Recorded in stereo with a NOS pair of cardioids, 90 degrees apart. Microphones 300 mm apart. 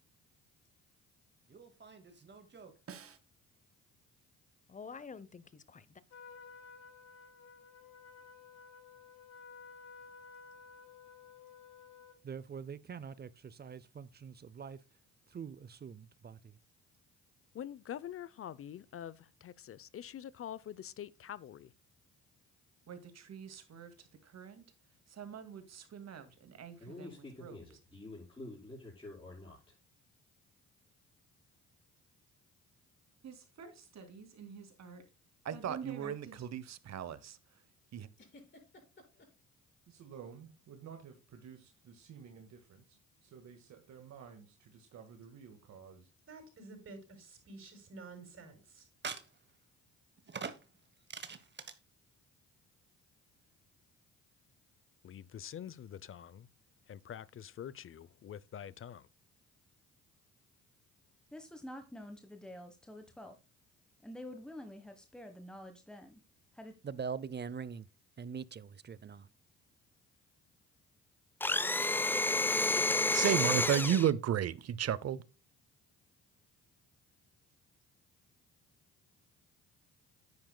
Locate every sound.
1.5 s a man speaking: 40° right, 2.0 m
2.9 s a snare drum: 50° right, 1.4 m
4.7 s a woman speaking: 25° left, 0.9 m
6.1 s a trumpet: 60° left, 3 m
12.2 s a man speaking: 35° right, 0.6 m
17.6 s a woman speaking: 50° left, 0.7 m
22.9 s a woman speaking: 60° right, 2 m
26.8 s a man speaking: 15° left, 5.5 m
33.2 s a woman speaking: 60° right, 3.5 m
35.5 s a man speaking: 60° right, 1.1 m
38.2 s a giggle: 35° left, 6.5 m
39.9 s a man speaking: 70° right, 1.8 m
46.3 s a woman speaking: 45° right, 6 m
49.0 s a crack: 35° right, 1.3 m
55.0 s a man speaking: 45° left, 0.7 m
61.3 s a woman speaking: straight ahead, 1.3 m
66.8 s a man speaking: 35° right, 0.7 m
71.4 s a blender: 5° left, 0.7 m
73.1 s a man speaking: 55° right, 0.8 m